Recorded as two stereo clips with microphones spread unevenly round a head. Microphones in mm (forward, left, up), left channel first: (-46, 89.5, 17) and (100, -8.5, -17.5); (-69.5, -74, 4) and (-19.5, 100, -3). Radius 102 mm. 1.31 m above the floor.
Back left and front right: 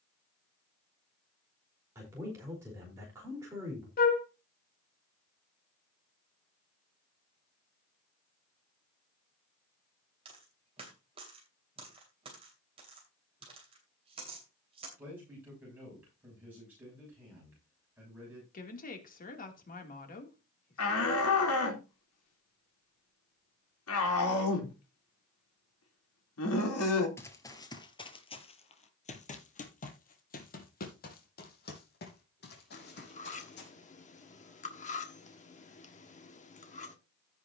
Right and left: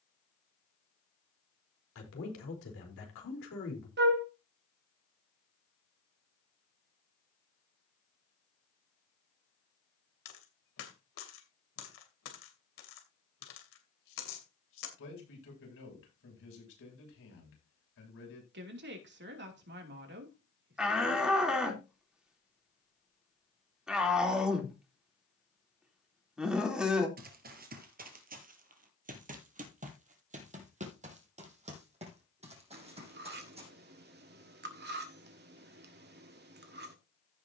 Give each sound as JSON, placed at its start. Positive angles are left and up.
{"t": 1.9, "sound": "a man speaking", "azimuth_deg": -110, "distance_m": 4.0}
{"t": 4.0, "sound": "a flute", "azimuth_deg": 105, "distance_m": 1.1}
{"t": 10.2, "sound": "a dropped coin", "azimuth_deg": -105, "distance_m": 2.5}
{"t": 15.0, "sound": "a man speaking", "azimuth_deg": -115, "distance_m": 7.0}
{"t": 18.5, "sound": "a woman speaking", "azimuth_deg": 100, "distance_m": 2.5}
{"t": 20.8, "sound": "a shout", "azimuth_deg": 160, "distance_m": 3.0}
{"t": 27.2, "sound": "running footsteps", "azimuth_deg": 85, "distance_m": 1.8}
{"t": 32.7, "sound": "cutlery clinking", "azimuth_deg": 105, "distance_m": 1.6}